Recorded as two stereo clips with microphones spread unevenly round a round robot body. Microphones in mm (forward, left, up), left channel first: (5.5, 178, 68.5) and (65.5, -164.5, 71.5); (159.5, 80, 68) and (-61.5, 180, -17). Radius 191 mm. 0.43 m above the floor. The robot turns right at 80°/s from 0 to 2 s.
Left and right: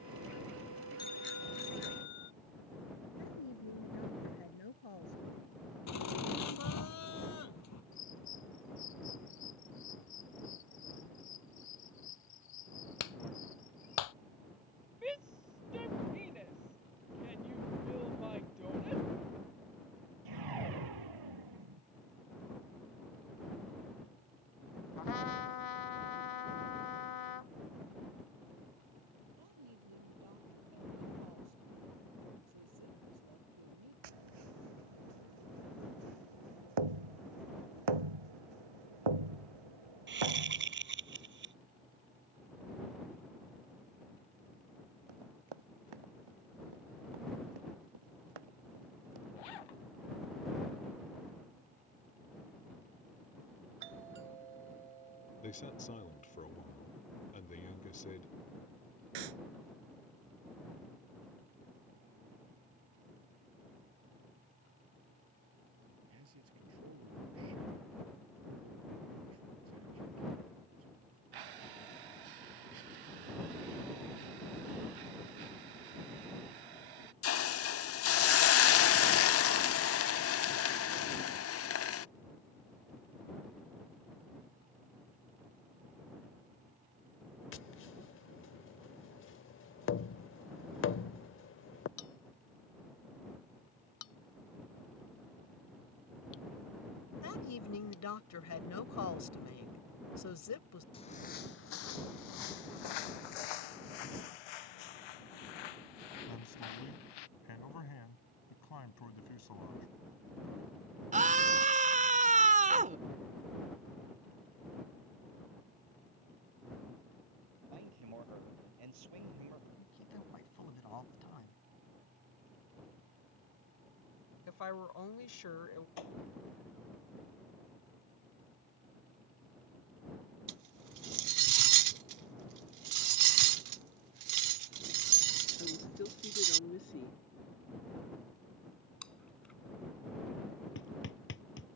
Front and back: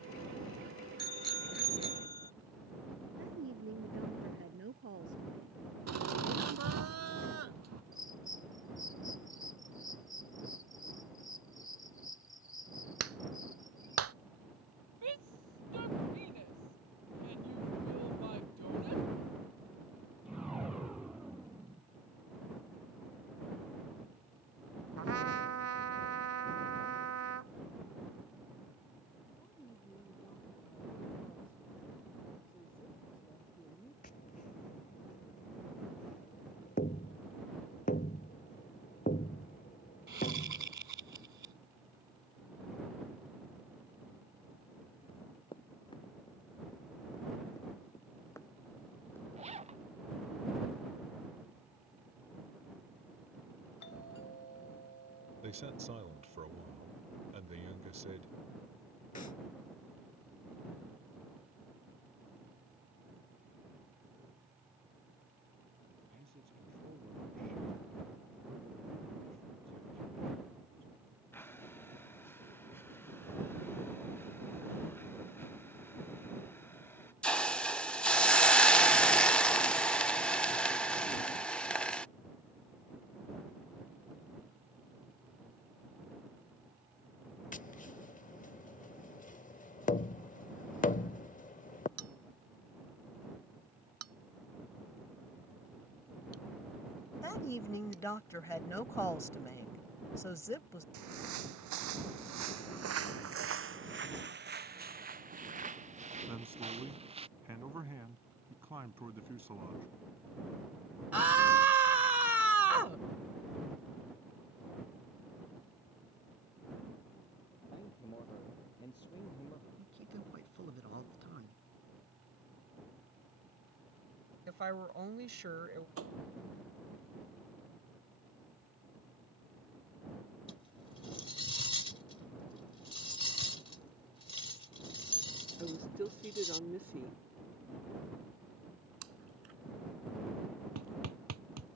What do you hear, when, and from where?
1.0 s a bicycle bell: 20° left; by 2.3 s 100° left
3.2 s a woman speaking: 125° left
5.9 s laughter: 145° left
7.9 s a bird: 60° left
13.0 s a clap: 140° left
15.0 s a shout: 170° right
20.2 s a whoosh: 115° right
25.0 s a trumpet: 135° left
29.4 s a woman speaking: 105° right
34.0 s tapping: 95° right
40.1 s a whoosh: 140° right
45.1 s running footsteps: 100° right; by 49.3 s 110° right
49.4 s a zipper: 90° left
53.8 s a doorbell: 90° right
55.4 s a man speaking: 160° left
59.1 s a clap: 95° right
66.1 s a man speaking: 135° right
71.3 s breathing: 110° right
77.2 s a hiss: 85° left
87.5 s tapping: 40° left
92.0 s a bell: 140° left
97.2 s a woman speaking: 65° left
100.9 s footsteps: 175° left; by 107.3 s 85° left
106.3 s a man speaking: 80° left
111.1 s a scream: 145° right
117.7 s a man speaking: 105° right
119.8 s a man speaking: 120° left
124.5 s a woman speaking: 130° left
126.0 s a thud: 125° left
130.5 s cutlery clinking: 110° right
135.6 s a woman speaking: 115° left
139.0 s chewing: 175° right
140.8 s hammering: 160° left